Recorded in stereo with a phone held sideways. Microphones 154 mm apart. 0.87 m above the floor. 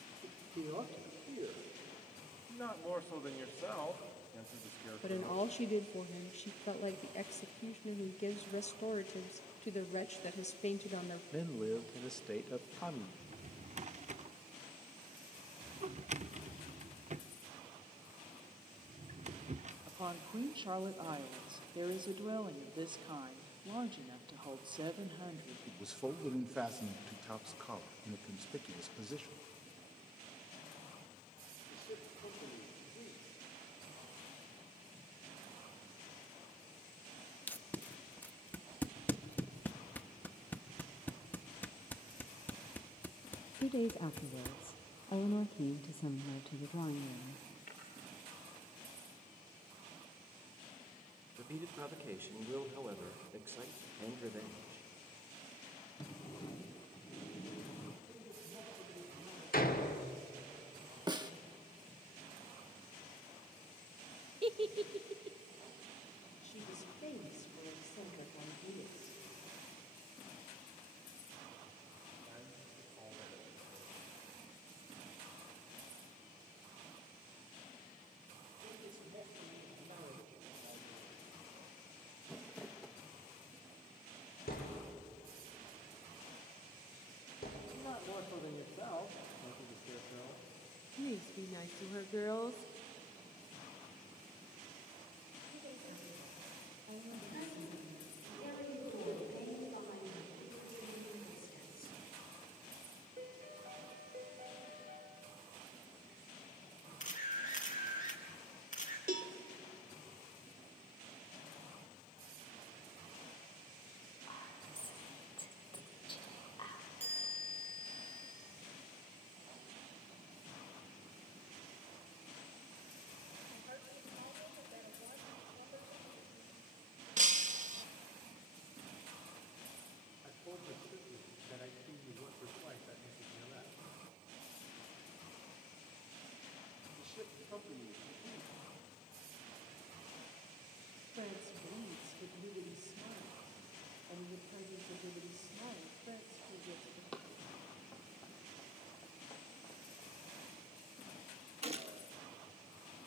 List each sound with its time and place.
0.2 s a man speaking: 40° right (ahead or behind), 1.9 m
2.5 s a man speaking: 15° left (ahead or behind), 1.5 m
5.0 s a woman speaking: 45° left (ahead or behind), 0.9 m
11.3 s a man speaking: 5° left (ahead or behind), 0.7 m
13.2 s a drawer: 50° right (ahead or behind), 0.6 m
19.9 s a woman speaking: 30° right (ahead or behind), 1.0 m
25.7 s a man speaking: 5° right (ahead or behind), 1.1 m
31.7 s a man speaking: 80° left, 2.5 m
37.5 s tape being pulled: 10° left (ahead or behind), 0.7 m
43.6 s a woman speaking: 35° left (ahead or behind), 0.6 m
47.7 s breaking glass: 65° left (ahead or behind), 6 m
51.4 s a man speaking: 15° right (ahead or behind), 1.3 m
56.0 s a sliding door: 25° left (ahead or behind), 1.3 m
58.0 s a man speaking: 5° right (ahead or behind), 7 m
59.5 s a door slam: 70° left (ahead or behind), 1.5 m
61.1 s a snare drum: 30° right (ahead or behind), 0.9 m
64.4 s a giggle: 35° right (ahead or behind), 0.7 m
66.4 s a woman speaking: 50° left (ahead or behind), 1.5 m
72.2 s a man speaking: 20° right (ahead or behind), 5.5 m
78.6 s a man speaking: 60° right (ahead or behind), 4 m
82.2 s crumpling: centre (ahead or behind), 0.7 m
84.5 s a thud: 80° left, 8.5 m
87.8 s a man speaking: 30° left (ahead or behind), 1.8 m
91.0 s a woman speaking: 20° left (ahead or behind), 0.9 m
95.5 s a woman speaking: 65° right (ahead or behind), 4.5 m
97.1 s a woman speaking: 80° left, 7.5 m
103.2 s a piano: 70° right (ahead or behind), 3 m
107.0 s a camera shutter: 55° left (ahead or behind), 3 m
109.1 s a cowbell: 65° right (ahead or behind), 1.8 m
114.3 s whispering: 35° left (ahead or behind), 3.5 m
117.0 s a chime: 15° left (ahead or behind), 8.5 m
123.5 s a woman speaking: 85° right, 4 m
127.2 s breaking glass: 55° right (ahead or behind), 0.5 m
130.2 s a man speaking: 5° left (ahead or behind), 2.5 m
137.0 s a man speaking: 5° right (ahead or behind), 2.5 m
141.2 s a woman speaking: 50° right (ahead or behind), 1.6 m
147.1 s running footsteps: 5° left (ahead or behind), 2 m; by 151.3 s 40° left (ahead or behind), 5.5 m
151.6 s a gunshot: 40° right (ahead or behind), 1.1 m